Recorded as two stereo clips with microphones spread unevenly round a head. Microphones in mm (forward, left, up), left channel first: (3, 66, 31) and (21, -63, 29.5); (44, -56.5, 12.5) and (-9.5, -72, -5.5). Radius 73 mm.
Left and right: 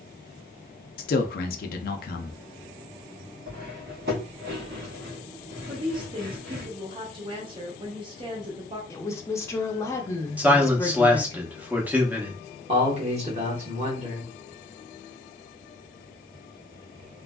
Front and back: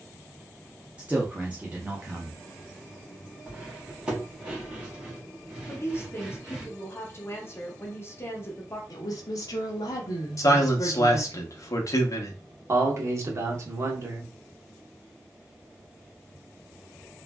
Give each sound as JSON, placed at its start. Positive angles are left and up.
{"t": 1.0, "sound": "a man speaking", "azimuth_deg": 115, "distance_m": 0.6}
{"t": 3.5, "sound": "cutlery clinking", "azimuth_deg": -85, "distance_m": 1.4}
{"t": 5.7, "sound": "a woman speaking", "azimuth_deg": -25, "distance_m": 0.9}
{"t": 8.9, "sound": "a woman speaking", "azimuth_deg": 30, "distance_m": 0.7}
{"t": 10.4, "sound": "a man speaking", "azimuth_deg": -5, "distance_m": 0.8}
{"t": 12.7, "sound": "a man speaking", "azimuth_deg": -125, "distance_m": 1.5}